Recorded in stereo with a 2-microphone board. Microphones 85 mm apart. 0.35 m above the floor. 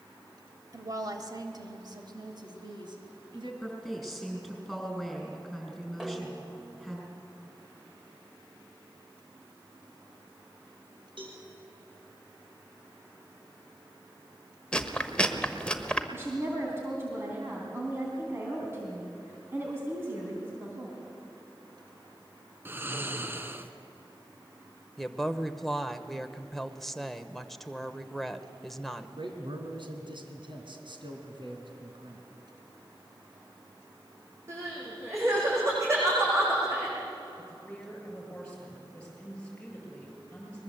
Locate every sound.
0.7 s a woman speaking: 40° right (ahead or behind), 1.8 m; by 3.5 s 60° right (ahead or behind), 4 m
3.6 s a woman speaking: centre (ahead or behind), 5 m
6.0 s a snare drum: 10° right (ahead or behind), 5 m
11.2 s a cowbell: 75° right (ahead or behind), 6 m
14.7 s chewing: 10° left (ahead or behind), 1.2 m
16.1 s a woman speaking: 30° right (ahead or behind), 3.5 m
22.6 s snoring: 25° right (ahead or behind), 1.1 m
25.0 s a woman speaking: 5° left (ahead or behind), 1.0 m
29.2 s a man speaking: 70° right (ahead or behind), 3 m
34.5 s crying: 35° right (ahead or behind), 8 m
37.4 s a woman speaking: 15° left (ahead or behind), 7 m